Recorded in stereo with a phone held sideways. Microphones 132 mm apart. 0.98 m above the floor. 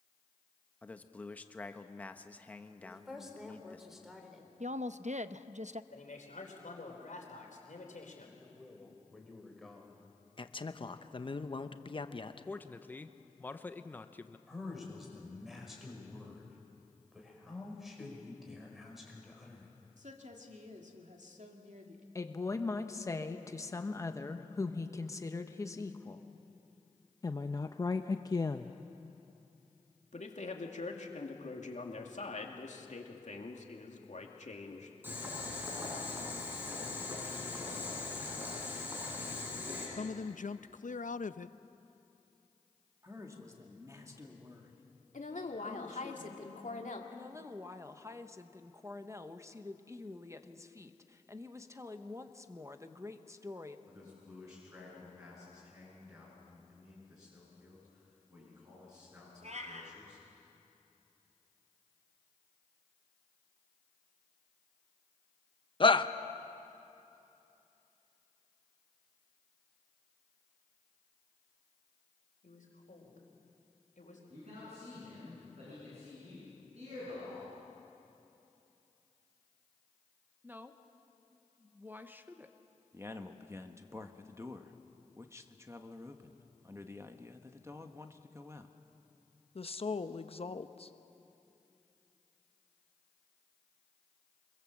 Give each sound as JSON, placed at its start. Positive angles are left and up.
{"t": 0.8, "sound": "a man speaking", "side_deg": 10, "distance_m": 1.0}
{"t": 2.8, "sound": "a woman speaking", "side_deg": -5, "distance_m": 3.0}
{"t": 4.6, "sound": "a woman speaking", "side_deg": -60, "distance_m": 0.7}
{"t": 5.9, "sound": "a man speaking", "side_deg": 70, "distance_m": 4.0}
{"t": 8.4, "sound": "a man speaking", "side_deg": 0, "distance_m": 3.5}
{"t": 10.4, "sound": "a man speaking", "side_deg": 40, "distance_m": 0.9}
{"t": 12.5, "sound": "a man speaking", "side_deg": 15, "distance_m": 0.8}
{"t": 14.5, "sound": "a man speaking", "side_deg": 0, "distance_m": 5.5}
{"t": 20.0, "sound": "a woman speaking", "side_deg": -65, "distance_m": 2.5}
{"t": 22.1, "sound": "a woman speaking", "side_deg": 25, "distance_m": 1.2}
{"t": 27.2, "sound": "a woman speaking", "side_deg": 30, "distance_m": 0.6}
{"t": 30.1, "sound": "a man speaking", "side_deg": 65, "distance_m": 2.5}
{"t": 35.0, "sound": "boiling", "side_deg": -15, "distance_m": 9.5}
{"t": 40.0, "sound": "a man speaking", "side_deg": 75, "distance_m": 0.6}
{"t": 43.0, "sound": "a man speaking", "side_deg": -25, "distance_m": 2.5}
{"t": 45.1, "sound": "a woman speaking", "side_deg": 70, "distance_m": 2.0}
{"t": 47.1, "sound": "a woman speaking", "side_deg": -20, "distance_m": 1.0}
{"t": 53.9, "sound": "a man speaking", "side_deg": -25, "distance_m": 8.5}
{"t": 59.4, "sound": "a cat meowing", "side_deg": -60, "distance_m": 1.7}
{"t": 65.8, "sound": "a shout", "side_deg": 40, "distance_m": 0.8}
{"t": 72.4, "sound": "a woman speaking", "side_deg": 70, "distance_m": 4.5}
{"t": 74.3, "sound": "a man speaking", "side_deg": -55, "distance_m": 9.0}
{"t": 80.4, "sound": "a woman speaking", "side_deg": -15, "distance_m": 0.9}
{"t": 82.9, "sound": "a man speaking", "side_deg": -20, "distance_m": 1.2}
{"t": 89.5, "sound": "a woman speaking", "side_deg": 45, "distance_m": 0.9}